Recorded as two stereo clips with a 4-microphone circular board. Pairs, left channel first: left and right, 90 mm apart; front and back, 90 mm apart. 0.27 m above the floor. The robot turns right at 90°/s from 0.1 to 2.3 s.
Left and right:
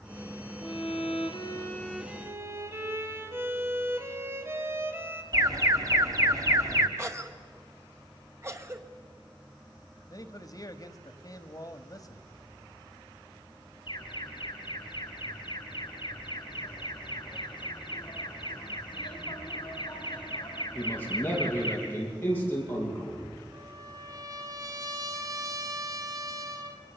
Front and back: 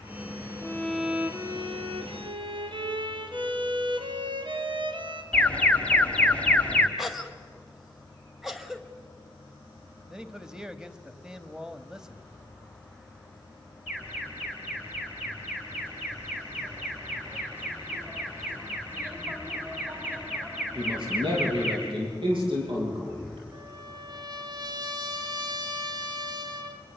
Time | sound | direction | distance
0.6 | a violin | 55° left | 2 m
5.3 | an alarm | 70° right | 1.7 m
7.0 | a cough | 95° right | 1.1 m
10.1 | a man speaking | 100° left | 1.1 m
13.9 | an alarm | 110° left | 4 m
20.8 | a man speaking | 155° left | 9 m
23.5 | a trumpet | 140° right | 2 m